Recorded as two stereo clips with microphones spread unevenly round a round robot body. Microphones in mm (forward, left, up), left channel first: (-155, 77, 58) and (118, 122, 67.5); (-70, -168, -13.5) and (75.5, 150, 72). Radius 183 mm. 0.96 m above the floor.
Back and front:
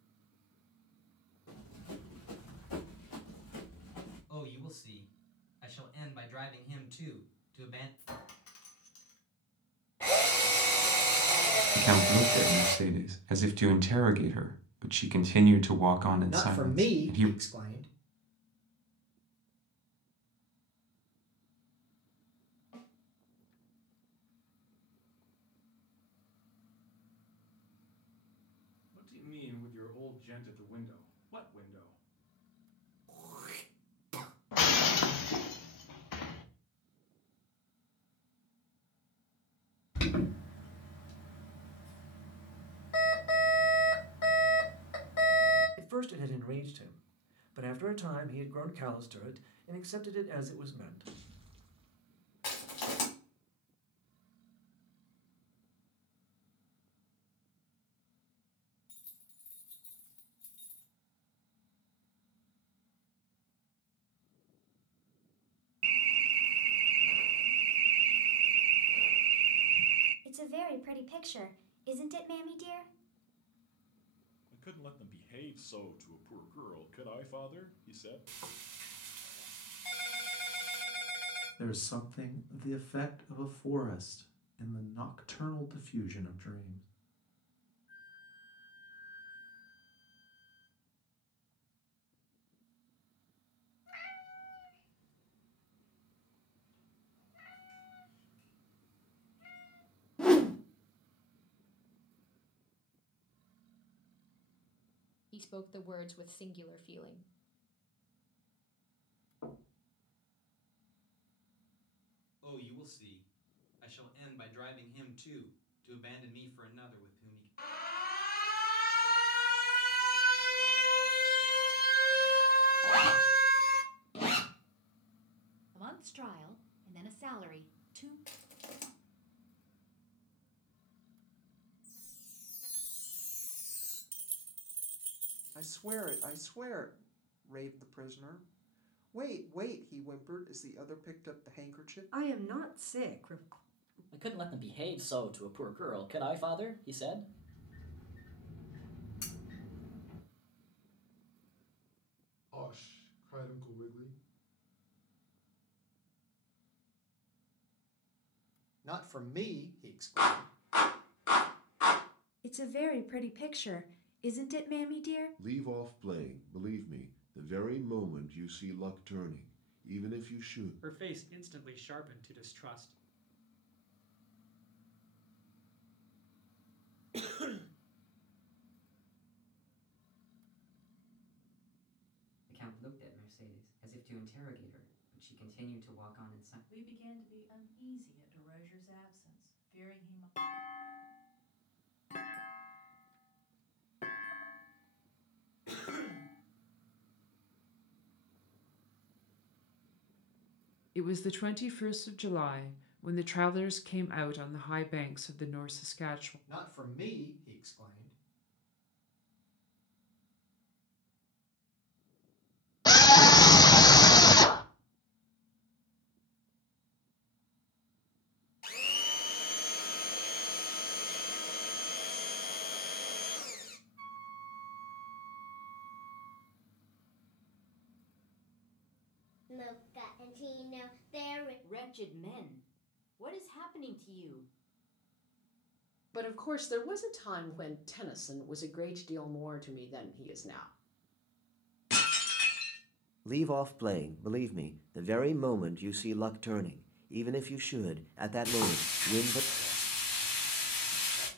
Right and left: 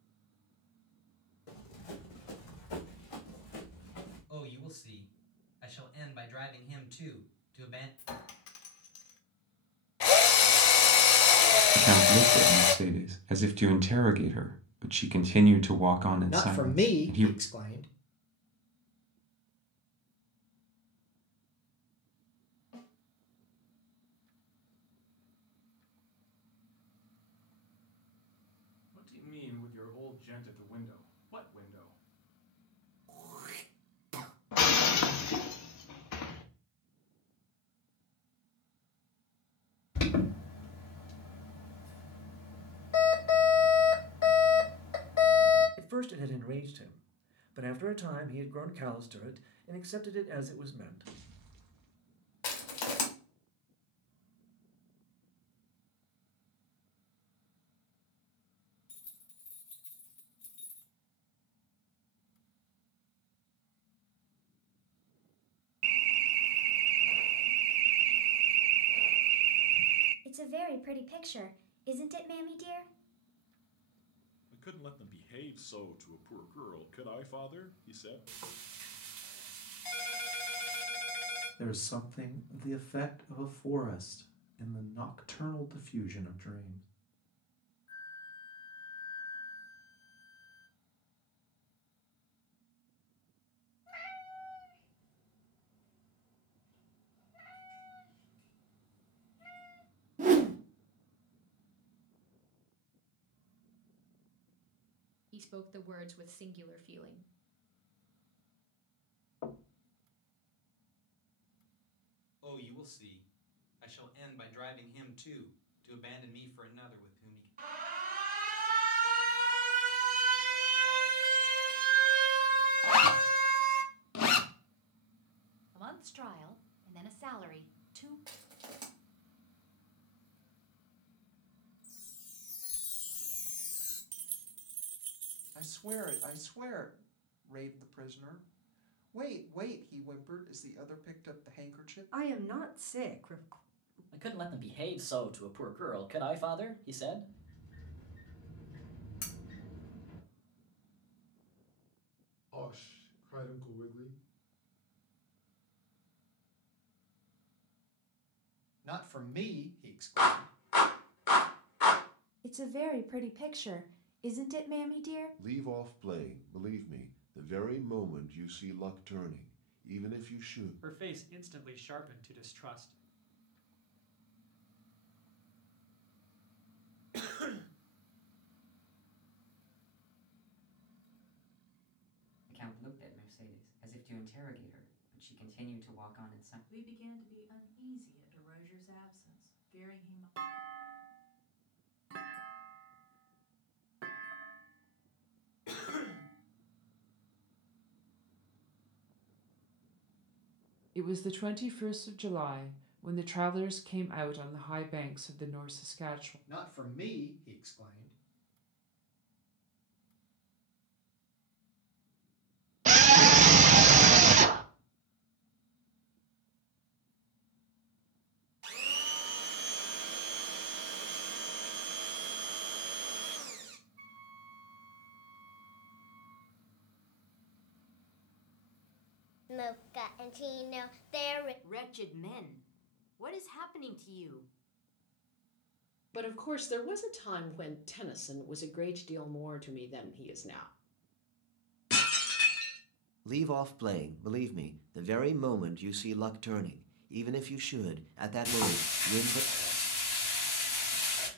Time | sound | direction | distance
1.5 | running footsteps | 120° right | 2 m
4.3 | a man speaking | 160° right | 3 m
8.0 | a clink | 125° right | 0.9 m
10.0 | a drill | 85° right | 0.8 m
11.8 | a man speaking | 10° right | 0.9 m
16.3 | a man speaking | 55° right | 0.6 m
22.7 | a snare drum | 170° right | 1.6 m
28.9 | a man speaking | 125° right | 2.5 m
33.1 | throat clearing | 30° left | 1.0 m
34.5 | breaking glass | 165° right | 0.7 m
40.0 | an alarm | 160° right | 2.5 m
45.8 | a man speaking | straight ahead | 0.9 m
51.0 | a pop | 75° left | 1.2 m
52.4 | crushing | 135° right | 1.7 m
58.9 | keys jangling | 155° right | 2.5 m
65.8 | an alarm | 40° left | 0.5 m
70.2 | a woman speaking | 5° right | 0.9 m
74.5 | a man speaking | 130° right | 0.7 m
78.3 | frying | 20° left | 1.1 m
79.8 | a ringtone | 150° right | 1.5 m
81.6 | a man speaking | 165° right | 1.4 m
87.9 | a flute | 125° right | 0.7 m
93.9 | a cat meowing | 160° left | 1.2 m
100.2 | a whoosh | 100° left | 0.5 m
105.3 | a woman speaking | 125° left | 0.9 m
109.4 | knocking | 130° right | 0.7 m
112.4 | a man speaking | 135° right | 1.3 m
117.6 | an alarm | 140° left | 1.0 m
122.8 | a zipper | 115° right | 0.6 m
125.8 | a woman speaking | 75° left | 1.0 m
128.3 | crushing | 130° left | 1.0 m
131.8 | a chime | 125° right | 1.8 m
134.1 | keys jangling | 75° left | 2 m
135.6 | a woman speaking | 90° left | 1.2 m
142.1 | a woman speaking | 25° left | 0.9 m
144.1 | a man speaking | 80° left | 1.5 m
147.3 | a sliding door | 145° right | 3 m
149.2 | cutlery clinking | 135° right | 2 m
152.5 | a man speaking | 150° right | 2.5 m
158.8 | a man speaking | 90° left | 1.3 m
160.2 | a clap | 140° right | 1.9 m
162.4 | a woman speaking | 155° left | 0.8 m
165.4 | a man speaking | 55° left | 0.7 m
170.8 | a man speaking | 25° left | 1.0 m
177.1 | a cough | 80° left | 0.9 m
182.5 | a man speaking | 135° right | 2.5 m
186.7 | a woman speaking | 160° right | 3 m
190.4 | a clunk | 120° left | 0.5 m
195.7 | a cough | 130° right | 2.5 m
200.9 | a woman speaking | 150° left | 0.6 m
206.5 | a man speaking | 175° right | 1.5 m
212.8 | a scream | 140° left | 0.5 m
218.6 | a blender | 130° left | 0.8 m
224.0 | a flute | 45° left | 1.8 m
229.5 | singing | 95° right | 0.6 m
231.6 | a man speaking | 105° right | 0.8 m
236.1 | a woman speaking | 110° right | 0.9 m
241.9 | dishes clattering | 170° right | 1.8 m
243.2 | a man speaking | 90° left | 0.6 m
248.4 | frying | 155° right | 1.8 m